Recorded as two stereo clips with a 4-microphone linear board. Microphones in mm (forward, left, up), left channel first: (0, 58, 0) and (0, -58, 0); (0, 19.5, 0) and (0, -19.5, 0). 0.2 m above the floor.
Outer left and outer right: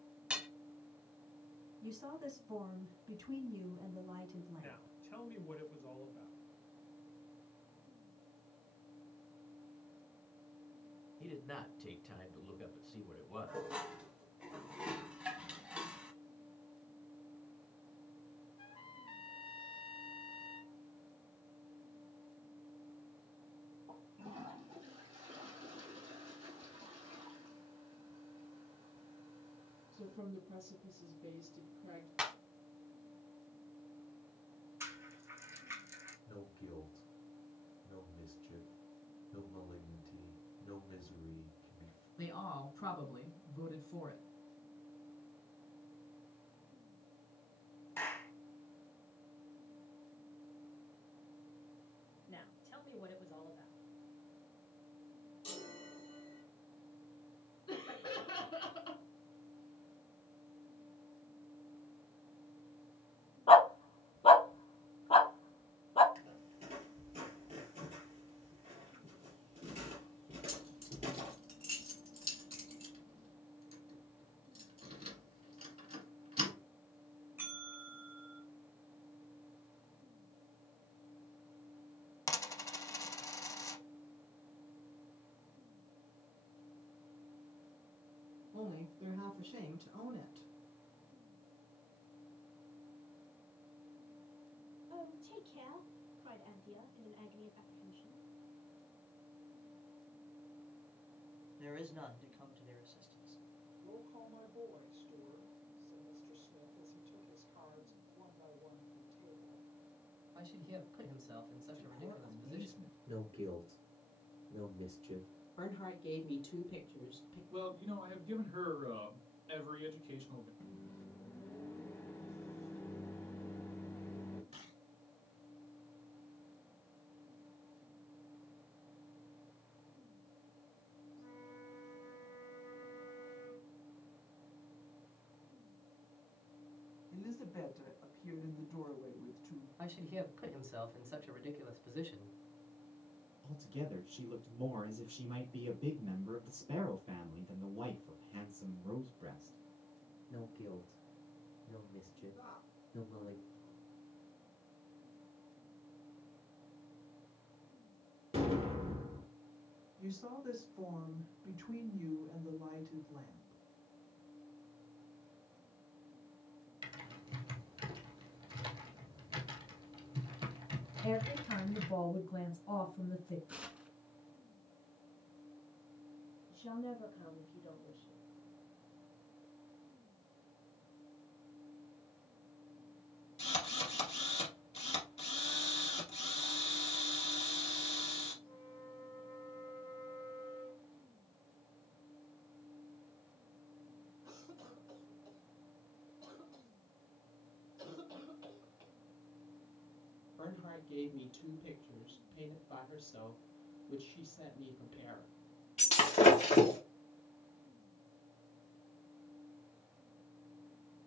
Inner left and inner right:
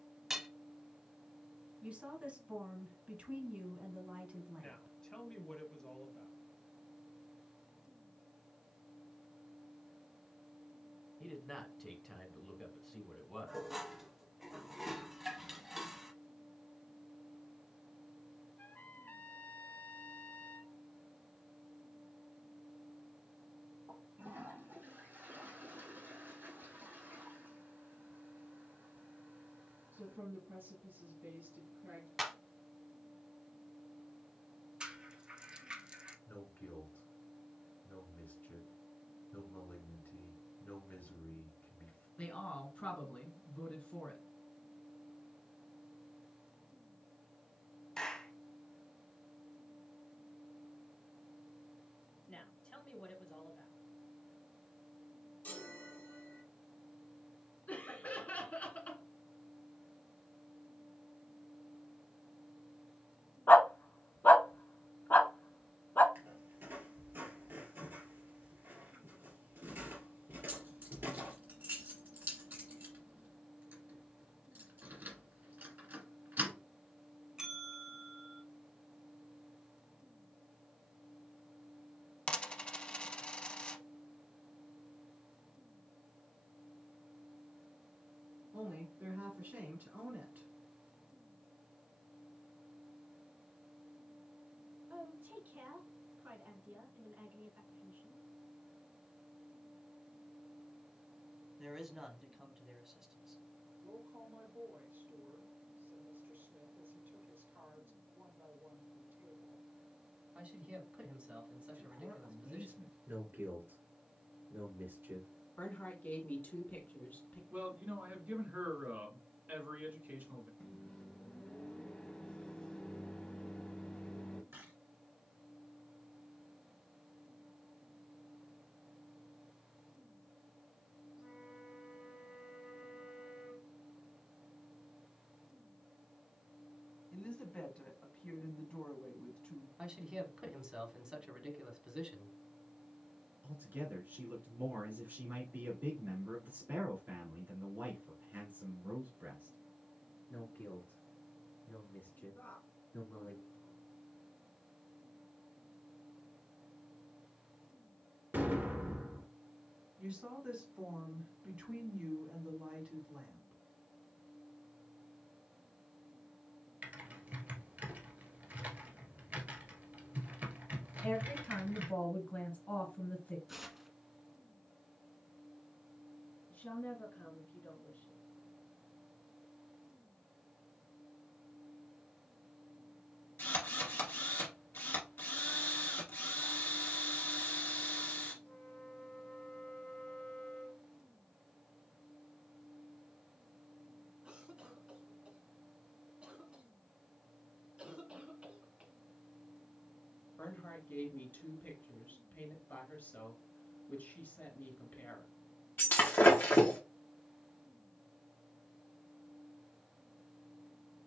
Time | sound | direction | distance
0.3 | hammering | 10° right (ahead or behind) | 0.6 m
1.8 | a woman speaking | 35° right (ahead or behind) | 1.6 m
4.6 | a woman speaking | 15° left (ahead or behind) | 1.0 m
11.2 | a man speaking | 5° left (ahead or behind) | 1.3 m
13.5 | dishes clattering | 10° right (ahead or behind) | 0.8 m
18.6 | a trumpet | 50° left (ahead or behind) | 0.6 m
23.9 | a toilet flushing | 85° right | 3 m
29.9 | a woman speaking | 65° right (ahead or behind) | 3.5 m
32.2 | a clap | 5° right (ahead or behind) | 1.0 m
34.8 | a rattle | 25° right (ahead or behind) | 0.7 m
36.3 | a man speaking | 55° left (ahead or behind) | 2.5 m
42.2 | a man speaking | 35° left (ahead or behind) | 2 m
48.0 | a clap | 20° left (ahead or behind) | 1.0 m
52.3 | a woman speaking | 30° left (ahead or behind) | 1.4 m
55.4 | a chime | 50° left (ahead or behind) | 1.6 m
57.7 | laughter | 45° left (ahead or behind) | 2.5 m
63.5 | a dog barking | 55° left (ahead or behind) | 0.7 m
66.2 | a squeak | 75° right (ahead or behind) | 3 m
70.5 | keys jangling | 60° right (ahead or behind) | 1.9 m
77.4 | a bell | 20° right (ahead or behind) | 1.7 m
82.3 | a dropped coin | 30° left (ahead or behind) | 0.5 m
88.5 | a woman speaking | 65° right (ahead or behind) | 2.5 m
94.9 | a woman speaking | 55° right (ahead or behind) | 2.5 m
101.6 | a man speaking | 10° right (ahead or behind) | 1.4 m
103.8 | a woman speaking | 70° right (ahead or behind) | 3.5 m
110.3 | a man speaking | 40° right (ahead or behind) | 1.9 m
111.7 | a man speaking | 65° right (ahead or behind) | 3 m
113.1 | a man speaking | 70° right (ahead or behind) | 3.5 m
115.6 | a woman speaking | 50° left (ahead or behind) | 2 m
117.5 | a man speaking | 55° right (ahead or behind) | 1.9 m
120.6 | a microwave | 25° left (ahead or behind) | 1.0 m
124.5 | a camera shutter | 85° right | 3 m
131.2 | a flute | 30° right (ahead or behind) | 0.9 m
137.1 | a woman speaking | 30° left (ahead or behind) | 1.1 m
139.8 | a man speaking | 20° right (ahead or behind) | 1.2 m
143.4 | a man speaking | 60° right (ahead or behind) | 2.5 m
150.3 | a man speaking | 55° left (ahead or behind) | 2 m
152.3 | a man speaking | 50° left (ahead or behind) | 2 m
158.3 | an explosion | 60° right (ahead or behind) | 1.9 m
160.0 | a woman speaking | 35° right (ahead or behind) | 1.8 m
166.8 | typing on a keyboard | 50° right (ahead or behind) | 1.4 m
171.0 | a woman speaking | 40° left (ahead or behind) | 1.8 m
173.5 | tearing paper | 10° right (ahead or behind) | 0.6 m
176.5 | a woman speaking | 45° left (ahead or behind) | 2.5 m
183.4 | a drill | 65° left (ahead or behind) | 1.9 m
188.4 | a flute | 50° left (ahead or behind) | 2.5 m
194.2 | a cough | 30° right (ahead or behind) | 1.6 m
200.4 | a woman speaking | 55° left (ahead or behind) | 2 m
205.8 | breaking glass | 75° left (ahead or behind) | 1.5 m